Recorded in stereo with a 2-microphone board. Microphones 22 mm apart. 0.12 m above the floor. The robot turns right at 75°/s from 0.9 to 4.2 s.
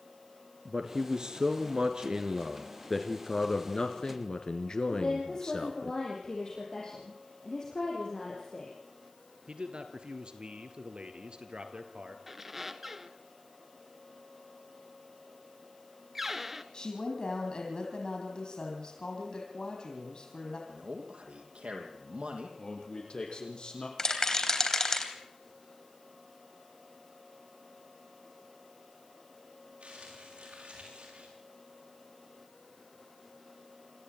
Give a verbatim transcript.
But he was so much in love that he thought of nothing but enjoying then this himself. This wasn't the line of Peter's profession, and his pride was not at stake. He did not refuse leave to the ladies to drop their cart. She went down and let them out of the sun, scalding the quadroons for nothing. Nobody carried money. Won't we take some snuff?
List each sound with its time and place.
0.7 s a man speaking: 155° right, 1.8 m; by 5.9 s 95° left, 1.8 m
4.9 s a woman speaking: 35° left (ahead or behind), 4.5 m
9.5 s a man speaking: 55° right (ahead or behind), 2.5 m
12.3 s a squeak: 10° right (ahead or behind), 1.1 m
16.7 s a woman speaking: 50° left (ahead or behind), 5 m
20.7 s a man speaking: 70° right (ahead or behind), 4.5 m
22.6 s a man speaking: 45° left (ahead or behind), 5.5 m
24.0 s a rattle: 30° left (ahead or behind), 3.5 m
29.8 s crumpling: 85° right, 10 m